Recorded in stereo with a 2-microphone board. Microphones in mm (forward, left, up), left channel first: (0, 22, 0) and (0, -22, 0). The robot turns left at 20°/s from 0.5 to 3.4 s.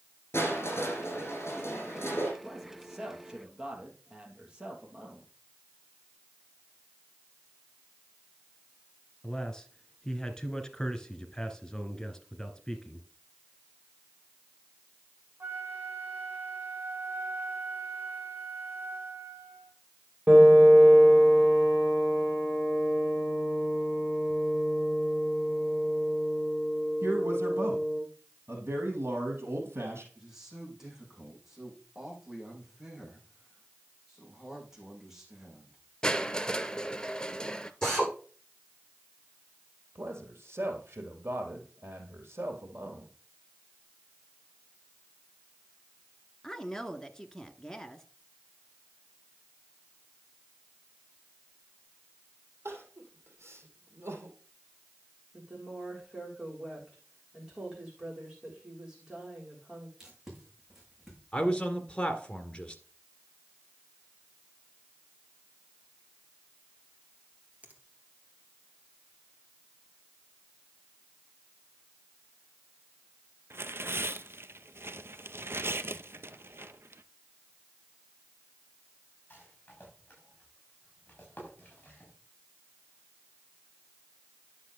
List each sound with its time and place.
0.3 s crushing: 105° left, 5.5 m; by 2.3 s 70° left, 5.5 m
2.4 s a man speaking: centre (ahead or behind), 3.5 m; by 5.3 s 20° right (ahead or behind), 3.5 m
9.2 s a man speaking: 15° left (ahead or behind), 1.3 m
15.4 s a flute: 45° right (ahead or behind), 2.5 m
20.3 s a piano: 25° right (ahead or behind), 3.5 m
27.0 s a man speaking: 65° right (ahead or behind), 3.5 m
30.1 s a man speaking: 5° right (ahead or behind), 6.5 m
36.0 s crushing: 15° left (ahead or behind), 0.7 m
37.8 s a drill: 20° left (ahead or behind), 9 m
40.0 s a man speaking: 65° right (ahead or behind), 2.5 m
46.4 s a woman speaking: 10° left (ahead or behind), 1.1 m
52.6 s crying: 70° right (ahead or behind), 3 m
55.3 s a woman speaking: 15° right (ahead or behind), 6.5 m
60.0 s tape being pulled: 10° right (ahead or behind), 6.5 m
61.3 s a man speaking: 20° left (ahead or behind), 1.7 m
67.6 s a finger snap: 35° right (ahead or behind), 2.5 m
73.5 s tearing paper: 65° right (ahead or behind), 0.6 m
79.3 s a rattle: 35° left (ahead or behind), 5.5 m